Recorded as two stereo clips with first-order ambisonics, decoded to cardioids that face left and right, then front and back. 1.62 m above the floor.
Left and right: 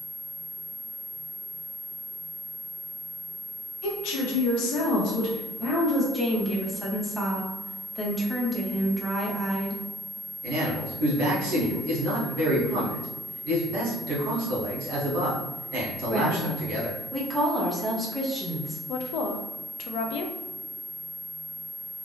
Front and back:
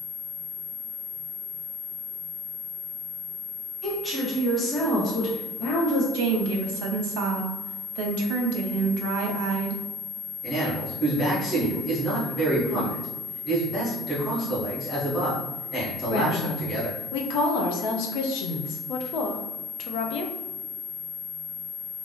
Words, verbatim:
Picture to yourselves what boundless Jane gave a sudden sob, then turned to him dry-eyed. In animals whose back sinew is not very prominent, it is best to cross the legs as above, and to lash them together. We call ourselves Christians. What for? To rob you?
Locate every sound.
3.8 s a woman speaking: 95° left, 1.1 m; by 6.0 s 10° left, 0.8 m
6.1 s a woman speaking: 175° left, 0.8 m
10.4 s a man speaking: 70° right, 1.9 m
16.1 s a woman speaking: 5° right, 0.8 m
18.9 s a woman speaking: 50° left, 0.5 m